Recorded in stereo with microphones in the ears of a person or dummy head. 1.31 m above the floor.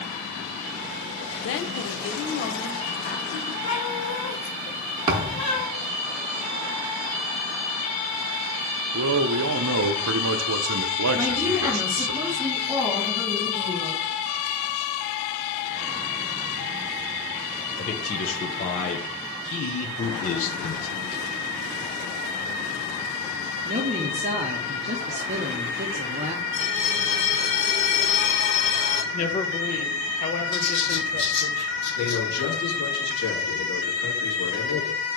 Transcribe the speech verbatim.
Then put a baby moment. Well, we all know pretty much what's in the collection. My dear Emma, suppose we all have a little rule. Epictetus replied, "He who is content." Nobody inside, just a spittle and fits of laughter. Never believe, however disinterested. They know just as much as Jack did about the countries where they live.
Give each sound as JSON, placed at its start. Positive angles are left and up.
{"t": 1.4, "sound": "a woman speaking", "side_deg": 60, "distance_m": 0.7}
{"t": 3.6, "sound": "a cat meowing", "side_deg": 45, "distance_m": 2.0}
{"t": 5.1, "sound": "a thud", "side_deg": -25, "distance_m": 0.9}
{"t": 8.9, "sound": "a man speaking", "side_deg": -75, "distance_m": 0.6}
{"t": 11.1, "sound": "a woman speaking", "side_deg": -10, "distance_m": 2.5}
{"t": 17.8, "sound": "a man speaking", "side_deg": 40, "distance_m": 0.9}
{"t": 23.6, "sound": "a woman speaking", "side_deg": -35, "distance_m": 0.7}
{"t": 26.5, "sound": "a bell", "side_deg": 40, "distance_m": 0.8}
{"t": 29.1, "sound": "a man speaking", "side_deg": 40, "distance_m": 1.0}
{"t": 30.5, "sound": "a bird", "side_deg": 30, "distance_m": 4.0}
{"t": 31.9, "sound": "a man speaking", "side_deg": 50, "distance_m": 2.5}